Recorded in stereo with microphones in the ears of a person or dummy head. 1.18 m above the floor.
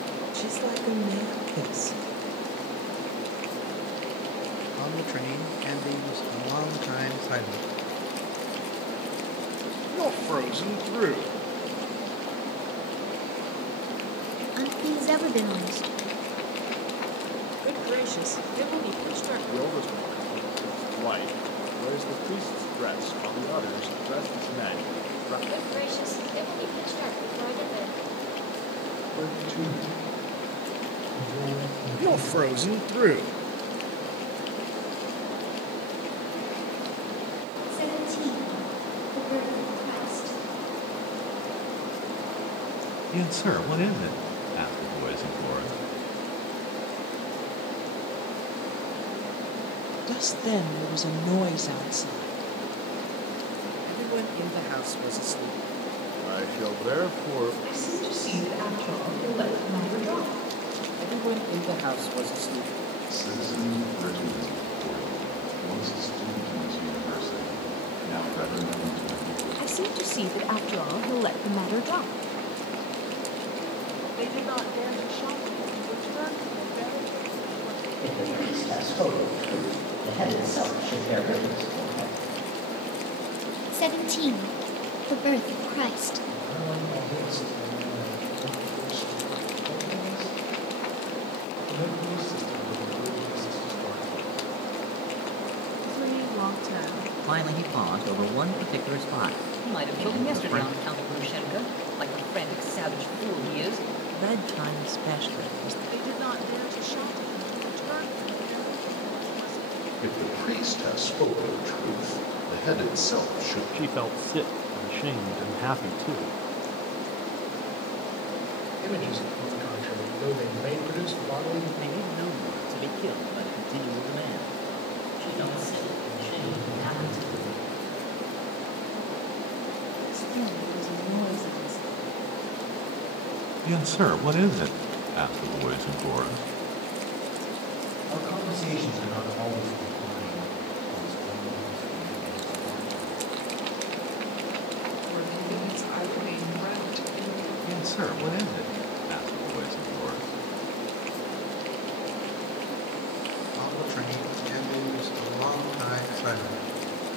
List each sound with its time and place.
0.3 s a woman speaking: 50° right (ahead or behind), 1.4 m
4.8 s a man speaking: 45° left (ahead or behind), 0.7 m
9.9 s a man speaking: 10° right (ahead or behind), 1.5 m
14.6 s a woman speaking: 60° right (ahead or behind), 0.8 m
17.6 s a woman speaking: 55° right (ahead or behind), 1.4 m
19.5 s a man speaking: 30° left (ahead or behind), 1.1 m
25.5 s a woman speaking: 15° left (ahead or behind), 5 m
29.2 s a man speaking: 15° right (ahead or behind), 3 m
32.0 s a man speaking: 45° right (ahead or behind), 0.7 m
37.7 s a woman speaking: 45° left (ahead or behind), 7.5 m
43.1 s a man speaking: 45° left (ahead or behind), 1.4 m
50.1 s a woman speaking: 25° left (ahead or behind), 1.5 m
53.9 s a man speaking: 60° right (ahead or behind), 0.6 m
56.2 s a man speaking: 15° right (ahead or behind), 0.9 m
57.6 s a woman speaking: centre (ahead or behind), 8 m
61.0 s a man speaking: 25° right (ahead or behind), 1.5 m
63.1 s a man speaking: 20° left (ahead or behind), 9.5 m
69.6 s a woman speaking: 30° left (ahead or behind), 1.0 m
74.2 s a woman speaking: 5° left (ahead or behind), 2.5 m
78.0 s a man speaking: 15° left (ahead or behind), 6.5 m
83.7 s a woman speaking: 30° left (ahead or behind), 1.4 m
86.3 s a man speaking: 20° left (ahead or behind), 7 m
91.7 s a man speaking: 20° left (ahead or behind), 4.5 m
95.8 s a woman speaking: 65° right (ahead or behind), 0.9 m
97.3 s a man speaking: 55° right (ahead or behind), 0.8 m
99.6 s a man speaking: 10° left (ahead or behind), 2.5 m
104.1 s a woman speaking: 85° right, 0.6 m
105.9 s a woman speaking: 90° right, 1.0 m
110.0 s a man speaking: 60° left (ahead or behind), 6 m
113.7 s a man speaking: 10° right (ahead or behind), 0.6 m
118.8 s a man speaking: 10° right (ahead or behind), 4 m
121.8 s a man speaking: 40° right (ahead or behind), 0.9 m
125.2 s a man speaking: 80° left, 8 m
130.0 s a woman speaking: 85° left, 1.8 m
133.7 s a man speaking: 40° right (ahead or behind), 0.9 m
138.1 s a man speaking: 5° right (ahead or behind), 7.5 m
145.1 s a woman speaking: 50° left (ahead or behind), 4.5 m
147.7 s a man speaking: 15° left (ahead or behind), 1.9 m
153.6 s a man speaking: 75° left (ahead or behind), 3.5 m